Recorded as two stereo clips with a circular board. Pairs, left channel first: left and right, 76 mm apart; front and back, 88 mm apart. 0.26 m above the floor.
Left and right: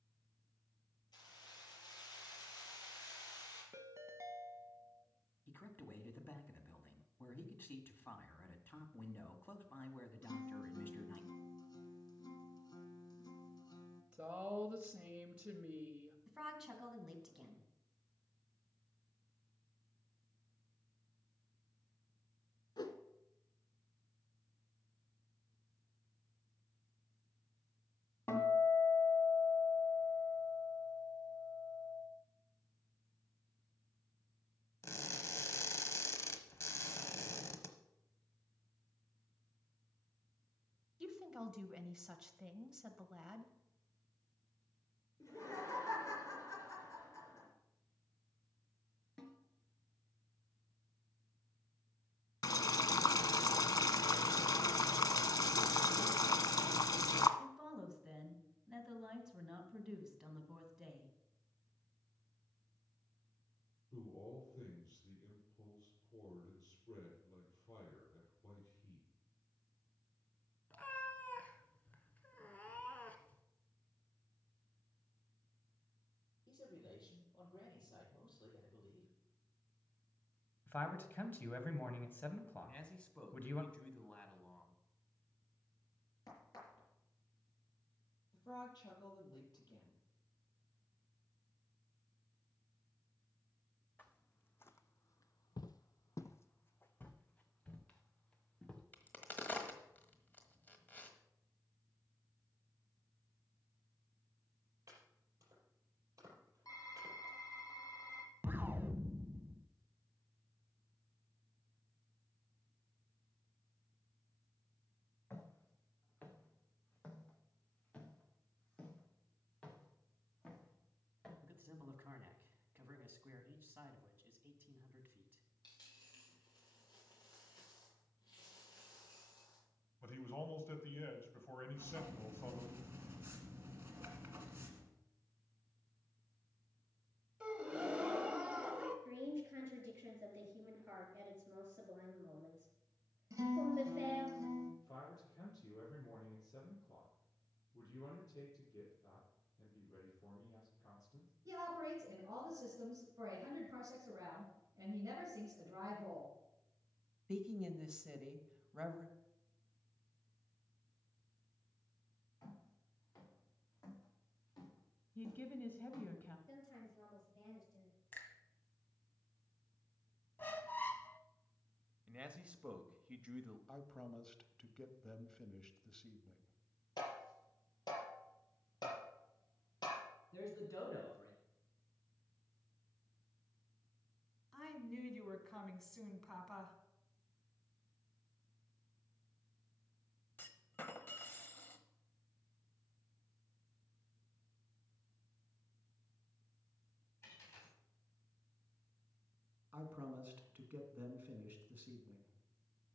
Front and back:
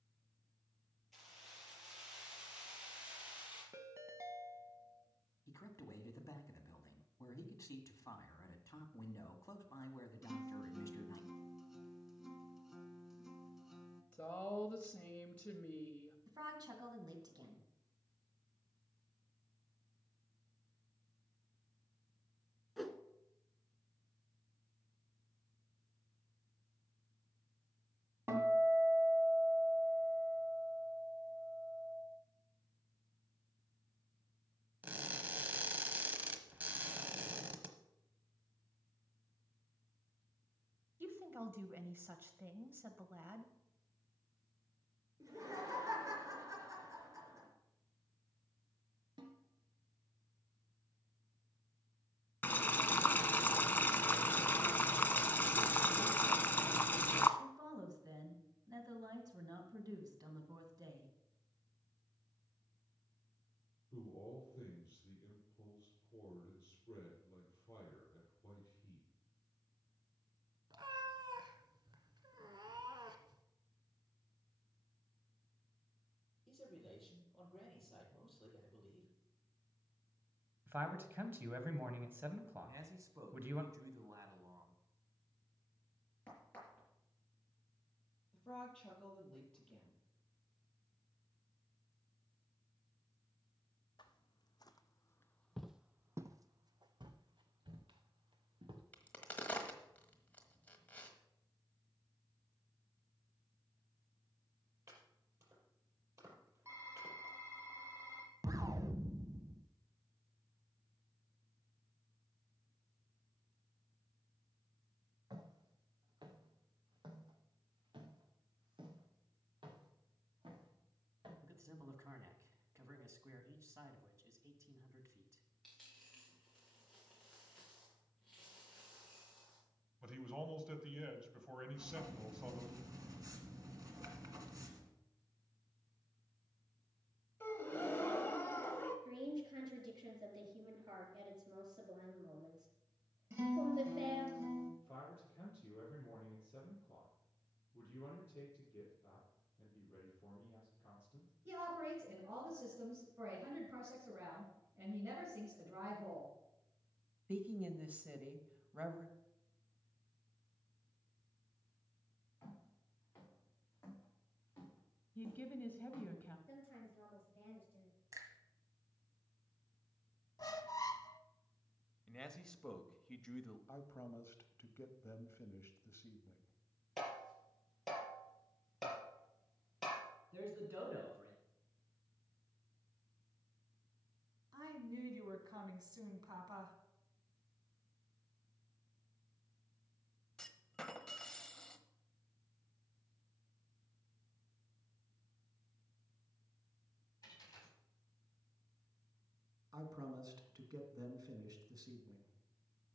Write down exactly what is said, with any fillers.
He crept away to the back of the building, where he could see to fire at a top window close by where the doctor and Mister Knight... It's all the same to me. The frog chuckled and leaped again. "You think I'll do any such thing?" said the lad. It follows, then, that the lights were not produced on the fourth day. Through all things the impulse poured and spread like fire at white heat. He's a relation, on Granny's side mostly, I believe. If I were to come to you every morning at seven o'clock, as he spoke, would you he drew the lad along. The frog chuckled and leaped again. Look at the symbol of Karnak, covering a square each side of which is eighteen hundred feet. But he was almost at the edge before any sentinel saw the... Strange contradictions of the human heart at its most sublime moments. Combeferre. If I were to come to you every morning at seven o'clock, would you undertake to get up and be ready for me? Asked Constance. He operates in all the systems for a hundred parsecs around, and he never sinks a dry hole. Speaking in this city, Reverend... He had given his heavier account. Sometimes it almost vanished in the... And as he spoke, he drew the... I promised to get them finished this evening. There's the dodo, Fred. I knew you were coming soon, Papa. I promised to get them finished this evening.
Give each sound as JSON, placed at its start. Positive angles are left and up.
{"t": 1.1, "sound": "keys jangling", "azimuth_deg": 90, "distance_m": 5.0}
{"t": 3.7, "sound": "a ringtone", "azimuth_deg": -130, "distance_m": 0.8}
{"t": 5.5, "sound": "a man speaking", "azimuth_deg": 40, "distance_m": 1.6}
{"t": 10.2, "sound": "a guitar", "azimuth_deg": 95, "distance_m": 1.1}
{"t": 14.1, "sound": "a woman speaking", "azimuth_deg": -45, "distance_m": 0.9}
{"t": 16.3, "sound": "a woman speaking", "azimuth_deg": -170, "distance_m": 2.5}
{"t": 22.8, "sound": "a whoosh", "azimuth_deg": 90, "distance_m": 0.9}
{"t": 28.3, "sound": "a guitar", "azimuth_deg": 130, "distance_m": 2.0}
{"t": 34.8, "sound": "crushing", "azimuth_deg": 120, "distance_m": 1.0}
{"t": 41.0, "sound": "a woman speaking", "azimuth_deg": -155, "distance_m": 1.0}
{"t": 45.2, "sound": "laughter", "azimuth_deg": 130, "distance_m": 4.5}
{"t": 49.2, "sound": "a snare drum", "azimuth_deg": 175, "distance_m": 2.0}
{"t": 52.4, "sound": "boiling", "azimuth_deg": 65, "distance_m": 0.6}
{"t": 57.4, "sound": "a woman speaking", "azimuth_deg": -165, "distance_m": 2.5}
{"t": 63.9, "sound": "a man speaking", "azimuth_deg": 55, "distance_m": 6.5}
{"t": 70.7, "sound": "a cat meowing", "azimuth_deg": 155, "distance_m": 1.1}
{"t": 76.5, "sound": "a man speaking", "azimuth_deg": 90, "distance_m": 6.0}
{"t": 80.7, "sound": "a man speaking", "azimuth_deg": 135, "distance_m": 1.5}
{"t": 82.6, "sound": "a man speaking", "azimuth_deg": 160, "distance_m": 1.7}
{"t": 86.3, "sound": "a crack", "azimuth_deg": 70, "distance_m": 6.0}
{"t": 88.3, "sound": "a woman speaking", "azimuth_deg": 80, "distance_m": 7.0}
{"t": 94.0, "sound": "footsteps", "azimuth_deg": 25, "distance_m": 1.2}
{"t": 98.9, "sound": "a crack", "azimuth_deg": 50, "distance_m": 1.5}
{"t": 104.9, "sound": "chopping", "azimuth_deg": -130, "distance_m": 4.0}
{"t": 106.7, "sound": "typing on a keyboard", "azimuth_deg": 120, "distance_m": 2.0}
{"t": 108.4, "sound": "an explosion", "azimuth_deg": -145, "distance_m": 0.6}
{"t": 115.3, "sound": "footsteps", "azimuth_deg": 150, "distance_m": 2.0}
{"t": 121.4, "sound": "a man speaking", "azimuth_deg": -140, "distance_m": 1.8}
{"t": 125.6, "sound": "a dropped coin", "azimuth_deg": 85, "distance_m": 4.5}
{"t": 130.0, "sound": "a man speaking", "azimuth_deg": 105, "distance_m": 1.6}
{"t": 131.7, "sound": "writing", "azimuth_deg": -140, "distance_m": 1.8}
{"t": 137.4, "sound": "a gasp", "azimuth_deg": -35, "distance_m": 1.2}
{"t": 139.1, "sound": "a woman speaking", "azimuth_deg": -150, "distance_m": 5.0}
{"t": 143.3, "sound": "a guitar", "azimuth_deg": -130, "distance_m": 4.5}
{"t": 144.8, "sound": "a man speaking", "azimuth_deg": 60, "distance_m": 7.0}
{"t": 151.4, "sound": "a woman speaking", "azimuth_deg": -130, "distance_m": 4.0}
{"t": 157.3, "sound": "a woman speaking", "azimuth_deg": -140, "distance_m": 1.2}
{"t": 162.4, "sound": "footsteps", "azimuth_deg": 60, "distance_m": 7.5}
{"t": 165.2, "sound": "a woman speaking", "azimuth_deg": 50, "distance_m": 1.3}
{"t": 166.5, "sound": "a woman speaking", "azimuth_deg": 65, "distance_m": 6.5}
{"t": 168.1, "sound": "a finger snap", "azimuth_deg": 145, "distance_m": 1.9}
{"t": 170.4, "sound": "a squeak", "azimuth_deg": 30, "distance_m": 0.7}
{"t": 172.1, "sound": "a man speaking", "azimuth_deg": -65, "distance_m": 1.0}
{"t": 173.7, "sound": "a man speaking", "azimuth_deg": 15, "distance_m": 1.0}
{"t": 177.0, "sound": "tapping", "azimuth_deg": 85, "distance_m": 5.0}
{"t": 180.3, "sound": "a man speaking", "azimuth_deg": 120, "distance_m": 2.5}
{"t": 184.5, "sound": "a woman speaking", "azimuth_deg": 175, "distance_m": 2.5}
{"t": 190.4, "sound": "a clunk", "azimuth_deg": 70, "distance_m": 0.8}
{"t": 197.2, "sound": "a dropped coin", "azimuth_deg": 45, "distance_m": 7.5}
{"t": 199.7, "sound": "a man speaking", "azimuth_deg": -150, "distance_m": 2.0}